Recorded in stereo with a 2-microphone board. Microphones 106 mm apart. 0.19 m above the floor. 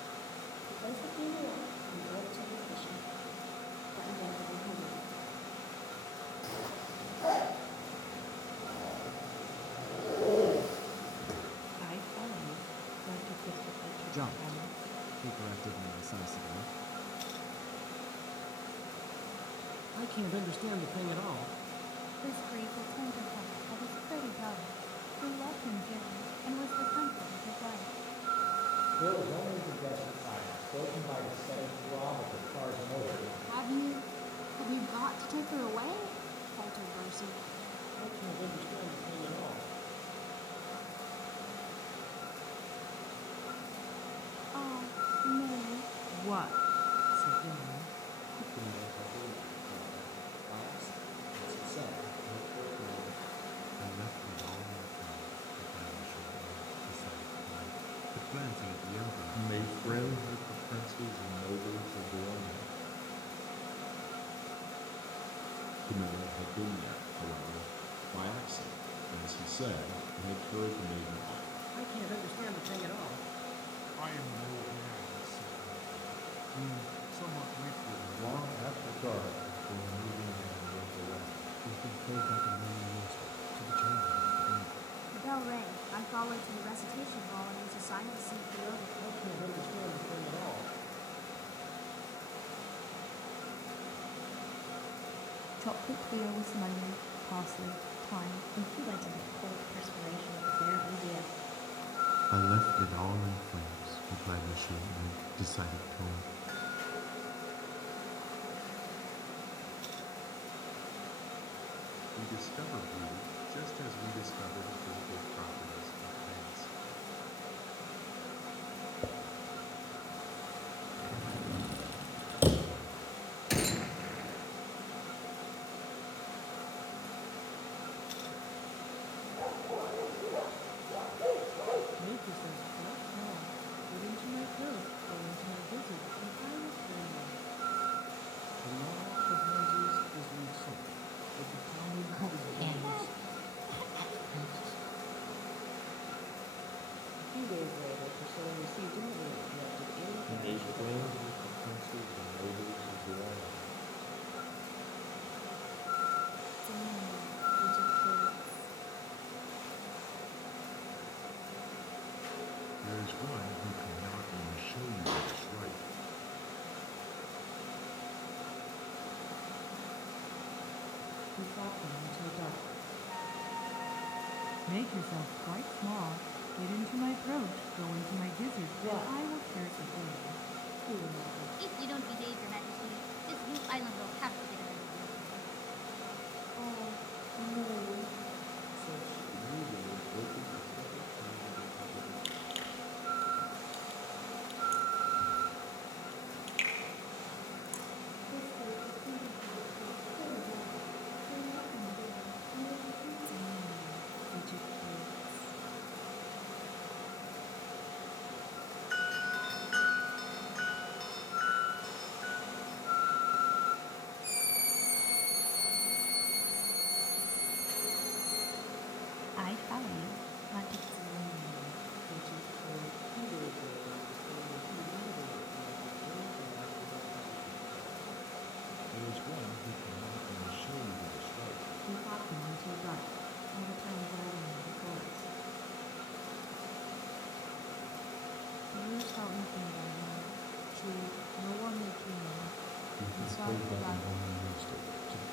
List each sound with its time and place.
0.7 s a woman speaking: 60° left (ahead or behind), 6.5 m
6.4 s a zipper: 35° left (ahead or behind), 9.5 m
11.8 s a woman speaking: 15° left (ahead or behind), 3.5 m
14.1 s a man speaking: 35° right (ahead or behind), 1.3 m
19.9 s a man speaking: 50° right (ahead or behind), 2 m
22.2 s a woman speaking: 10° left (ahead or behind), 1.0 m
29.0 s a man speaking: 10° left (ahead or behind), 6.5 m
33.5 s a woman speaking: 40° right (ahead or behind), 2.0 m
38.0 s a man speaking: 70° left (ahead or behind), 5.5 m
44.5 s a woman speaking: 15° right (ahead or behind), 1.6 m
46.1 s a woman speaking: centre (ahead or behind), 1.8 m
48.5 s a man speaking: 65° right (ahead or behind), 7 m
53.8 s a man speaking: 25° right (ahead or behind), 2.5 m
59.3 s a man speaking: 35° left (ahead or behind), 3 m
65.9 s a man speaking: 60° right (ahead or behind), 3 m
71.7 s a man speaking: 15° left (ahead or behind), 3.5 m
74.0 s a man speaking: 5° left (ahead or behind), 1.5 m
77.8 s a man speaking: 5° left (ahead or behind), 7 m
81.7 s a man speaking: 65° right (ahead or behind), 2.5 m
85.1 s a woman speaking: 25° left (ahead or behind), 1.6 m
89.0 s a man speaking: 40° left (ahead or behind), 6 m
95.6 s a woman speaking: 30° left (ahead or behind), 1.3 m
98.8 s a woman speaking: 5° right (ahead or behind), 5 m
102.3 s a man speaking: 40° right (ahead or behind), 2 m
106.5 s a chime: 25° right (ahead or behind), 5.5 m
112.2 s a man speaking: 35° left (ahead or behind), 3 m
119.0 s a drawer: 20° right (ahead or behind), 3 m
123.5 s a gunshot: centre (ahead or behind), 1.7 m
129.4 s a dog barking: 15° right (ahead or behind), 4.5 m
132.0 s a woman speaking: 45° right (ahead or behind), 2 m
138.6 s a man speaking: 55° right (ahead or behind), 2 m
142.1 s laughter: 40° right (ahead or behind), 1.3 m
147.2 s a woman speaking: 65° right (ahead or behind), 3 m
150.3 s a man speaking: 70° right (ahead or behind), 4.5 m
156.6 s a woman speaking: 35° left (ahead or behind), 3 m
162.8 s a man speaking: 10° left (ahead or behind), 2.5 m
165.1 s a clap: 80° right, 8.5 m
171.4 s a woman speaking: 45° left (ahead or behind), 3.5 m
173.1 s a flute: 5° right (ahead or behind), 9 m
174.7 s a woman speaking: 20° right (ahead or behind), 1.3 m
178.7 s a woman speaking: 10° right (ahead or behind), 4 m
181.6 s a woman speaking: 10° right (ahead or behind), 1.5 m
186.5 s a woman speaking: 25° left (ahead or behind), 6.5 m
189.3 s a man speaking: 60° left (ahead or behind), 3 m
192.2 s crushing: 75° right (ahead or behind), 5.5 m
198.3 s a woman speaking: 70° left (ahead or behind), 7 m
203.2 s a woman speaking: 50° left (ahead or behind), 2 m
208.9 s a doorbell: 5° left (ahead or behind), 4 m
214.2 s a scream: 80° left, 9 m
219.4 s a woman speaking: 10° right (ahead or behind), 1.5 m
220.9 s a woman speaking: 55° right (ahead or behind), 7 m
223.0 s a woman speaking: 45° left (ahead or behind), 5.5 m
228.9 s a man speaking: 70° left (ahead or behind), 3.5 m
231.9 s a woman speaking: 5° right (ahead or behind), 3 m
238.7 s a woman speaking: 40° left (ahead or behind), 1.5 m
243.0 s a man speaking: 50° right (ahead or behind), 5.5 m